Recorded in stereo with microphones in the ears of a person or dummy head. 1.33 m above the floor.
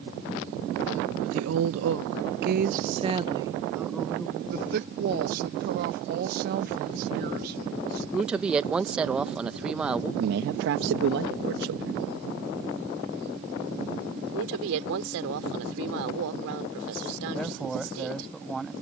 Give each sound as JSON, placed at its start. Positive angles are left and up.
{"t": 1.2, "sound": "a woman speaking", "side_deg": -80}
{"t": 4.5, "sound": "a woman speaking", "side_deg": -50}
{"t": 8.1, "sound": "a woman speaking", "side_deg": -5}
{"t": 10.2, "sound": "a man speaking", "side_deg": -60}
{"t": 14.3, "sound": "a woman speaking", "side_deg": -70}
{"t": 17.3, "sound": "a man speaking", "side_deg": 5}